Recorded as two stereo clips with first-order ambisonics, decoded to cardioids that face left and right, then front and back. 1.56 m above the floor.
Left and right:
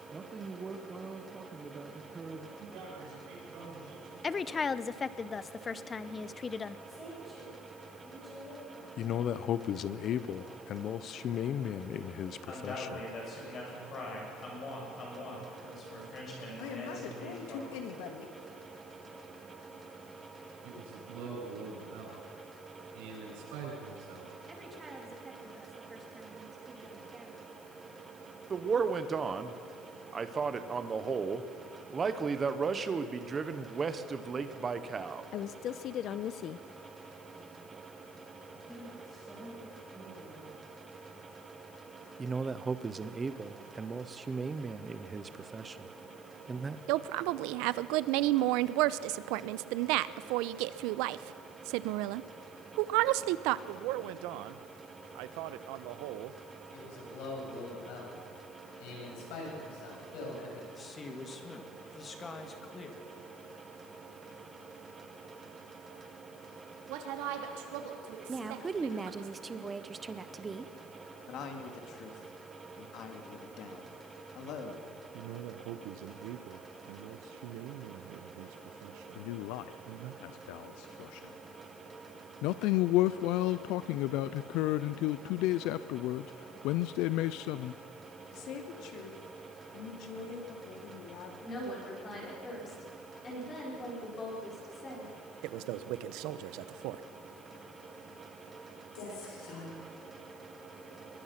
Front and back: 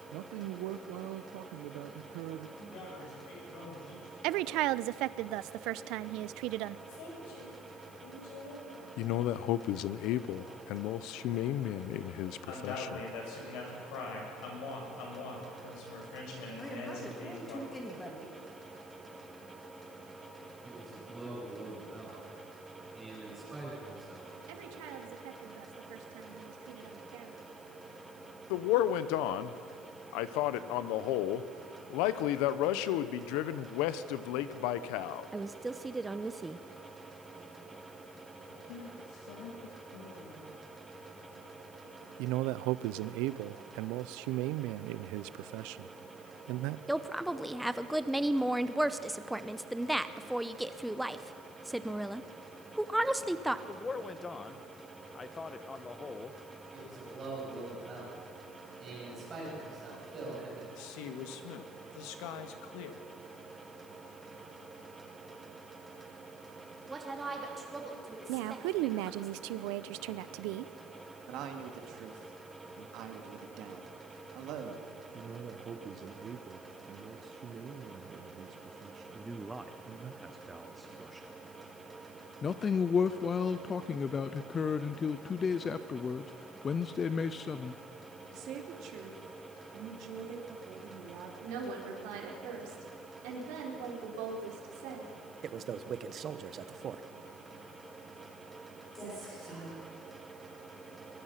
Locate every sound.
0.1 s a man speaking: 165° right, 1.1 m
2.6 s a man speaking: 45° right, 10 m
4.2 s a woman speaking: 160° left, 0.6 m
6.9 s a woman speaking: 10° left, 7 m
9.0 s a man speaking: 35° left, 0.7 m
12.5 s a man speaking: 30° left, 7 m
16.6 s a man speaking: 80° left, 3 m
20.6 s a man speaking: 100° right, 10 m
24.5 s a woman speaking: 165° right, 3 m
28.5 s a man speaking: 20° right, 1.0 m
35.3 s a woman speaking: 105° left, 0.5 m
38.5 s a woman speaking: straight ahead, 3.5 m
42.2 s a man speaking: 165° right, 0.7 m
46.9 s a woman speaking: 90° right, 0.7 m
53.7 s a man speaking: 75° right, 1.0 m
56.7 s a man speaking: 110° left, 8.5 m
60.7 s a man speaking: 20° left, 1.9 m
66.9 s a woman speaking: 100° right, 3 m
68.3 s a woman speaking: 165° right, 0.8 m
71.3 s a man speaking: 140° left, 2.5 m
75.1 s a man speaking: 115° right, 0.9 m
79.1 s a man speaking: 100° left, 0.7 m
82.4 s a man speaking: 65° left, 0.5 m
88.3 s a woman speaking: 130° left, 3 m
91.4 s a woman speaking: 160° left, 5 m
95.4 s a man speaking: 120° right, 1.0 m
98.9 s a woman speaking: 70° left, 6.5 m